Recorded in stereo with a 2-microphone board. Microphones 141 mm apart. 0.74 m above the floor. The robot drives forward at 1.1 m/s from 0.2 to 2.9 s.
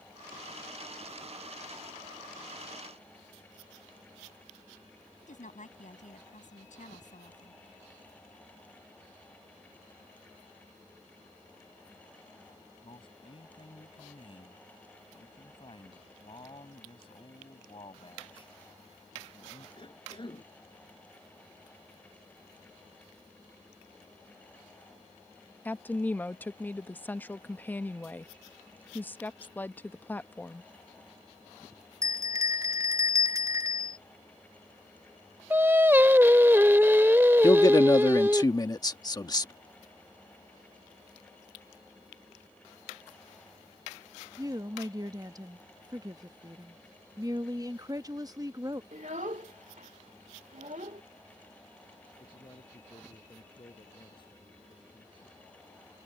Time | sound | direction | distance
5.2 | a woman speaking | 70° left (ahead or behind) | ?
12.8 | a man speaking | 40° left (ahead or behind) | ?
19.8 | a cough | 40° left (ahead or behind) | ?
25.6 | a woman speaking | 15° left (ahead or behind) | ?
32.0 | a bell | 25° right (ahead or behind) | ?
35.5 | singing | 15° right (ahead or behind) | ?
37.4 | a man speaking | 30° left (ahead or behind) | ?
44.4 | a woman speaking | 30° right (ahead or behind) | ?
48.9 | a child speaking | 65° right (ahead or behind) | ?
52.2 | a man speaking | 35° left (ahead or behind) | ?